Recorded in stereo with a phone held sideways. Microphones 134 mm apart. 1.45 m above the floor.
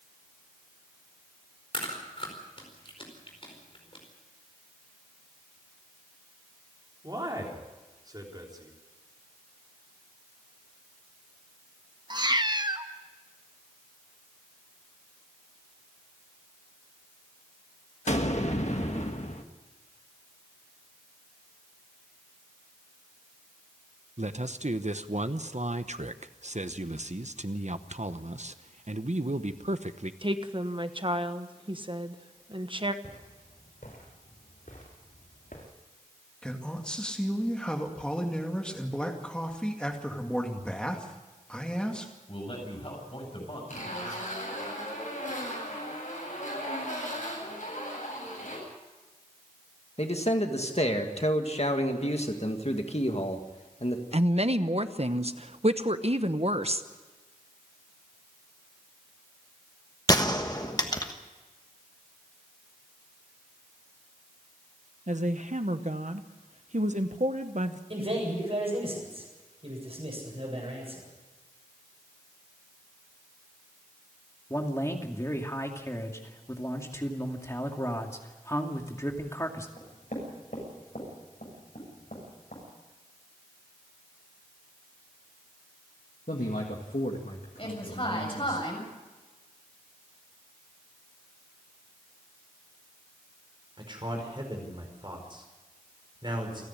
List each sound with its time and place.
1.7 s chewing: 40° left (ahead or behind), 4.5 m
7.0 s a man speaking: 30° right (ahead or behind), 3.5 m
12.1 s a cat meowing: 30° right (ahead or behind), 0.9 m
18.1 s an explosion: 60° left (ahead or behind), 1.6 m
24.2 s a man speaking: 60° right (ahead or behind), 0.9 m
30.2 s a woman speaking: 40° right (ahead or behind), 1.2 m
33.0 s footsteps: 75° left (ahead or behind), 8.5 m; by 35.7 s 70° left (ahead or behind), 7 m
36.4 s a man speaking: 5° left (ahead or behind), 2 m
42.3 s a man speaking: 45° left (ahead or behind), 7 m
43.7 s a zipper: 80° left, 9 m
50.0 s a man speaking: 50° left (ahead or behind), 1.9 m
54.1 s a woman speaking: 50° right (ahead or behind), 0.9 m
60.1 s a gunshot: 30° left (ahead or behind), 1.3 m
65.1 s a woman speaking: 65° right (ahead or behind), 1.3 m
67.9 s a man speaking: 50° right (ahead or behind), 7.5 m
74.5 s a man speaking: 20° left (ahead or behind), 2.5 m
79.8 s knocking: 80° left, 7.5 m
86.3 s a man speaking: 90° left, 2 m
87.6 s a woman speaking: 40° left (ahead or behind), 7 m
93.8 s a man speaking: 35° right (ahead or behind), 5 m